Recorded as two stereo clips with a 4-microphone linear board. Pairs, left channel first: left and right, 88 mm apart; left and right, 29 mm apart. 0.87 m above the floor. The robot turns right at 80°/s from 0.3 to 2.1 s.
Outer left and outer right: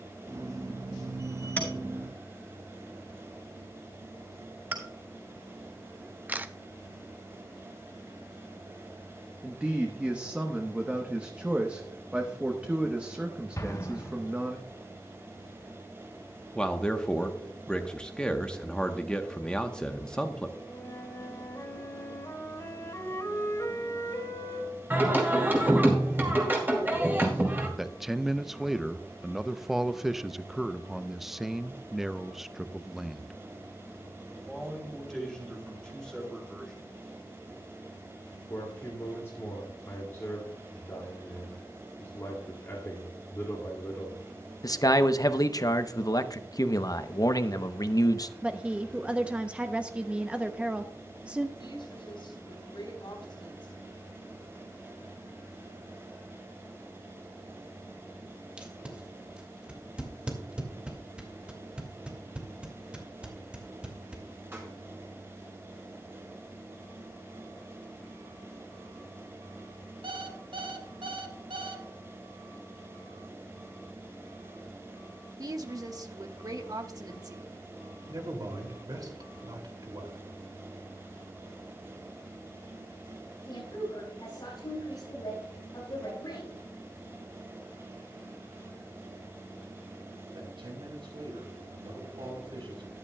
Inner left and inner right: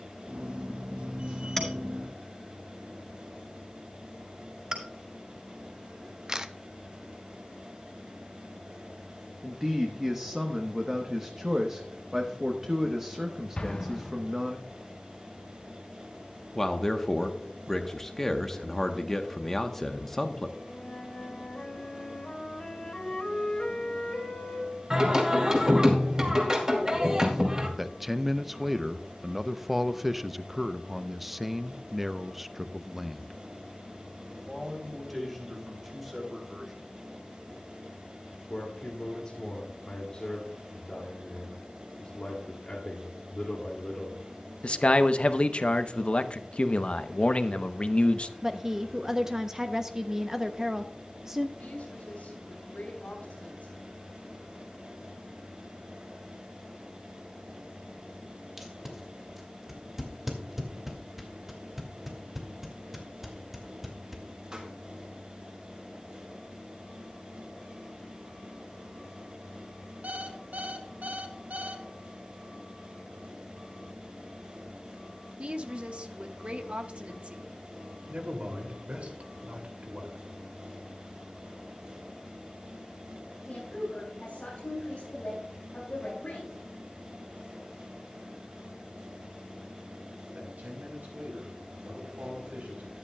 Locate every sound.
1.6 s a clink: 15° left (ahead or behind), 5.5 m; by 4.8 s 25° right (ahead or behind), 5.5 m
6.3 s a camera shutter: 20° right (ahead or behind), 0.6 m
9.4 s a man speaking: 15° right (ahead or behind), 0.9 m
13.6 s an explosion: 40° left (ahead or behind), 1.0 m
16.6 s a man speaking: 10° left (ahead or behind), 0.8 m
20.6 s a flute: 35° left (ahead or behind), 2 m
24.9 s singing: 25° right (ahead or behind), 2.5 m
27.8 s a man speaking: 5° right (ahead or behind), 0.5 m
34.3 s a man speaking: 10° right (ahead or behind), 3 m
38.5 s a man speaking: 30° left (ahead or behind), 2 m
44.6 s a man speaking: 45° left (ahead or behind), 0.7 m
48.4 s a woman speaking: 15° right (ahead or behind), 0.6 m
51.6 s a woman speaking: 70° left (ahead or behind), 3 m
58.6 s tape being pulled: 10° right (ahead or behind), 2.0 m
64.5 s a pop: 25° right (ahead or behind), 3.5 m
70.0 s an alarm clock: 70° right (ahead or behind), 1.1 m
75.4 s a woman speaking: 45° right (ahead or behind), 1.0 m
78.1 s a man speaking: 50° right (ahead or behind), 2 m
83.5 s a woman speaking: 45° left (ahead or behind), 5.5 m
90.3 s a man speaking: 85° right, 5 m